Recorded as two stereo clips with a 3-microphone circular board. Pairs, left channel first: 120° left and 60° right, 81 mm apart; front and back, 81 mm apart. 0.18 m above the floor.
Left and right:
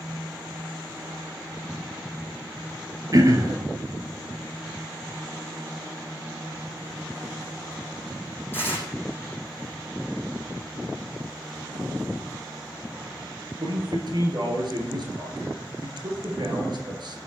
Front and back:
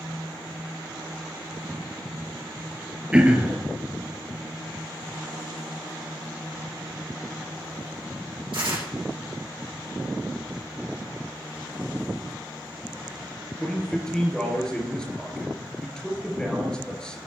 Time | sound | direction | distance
3.1 | throat clearing | 105° right | 1.4 m
8.5 | tearing paper | 175° right | 5.5 m
13.6 | a man speaking | 80° right | 3 m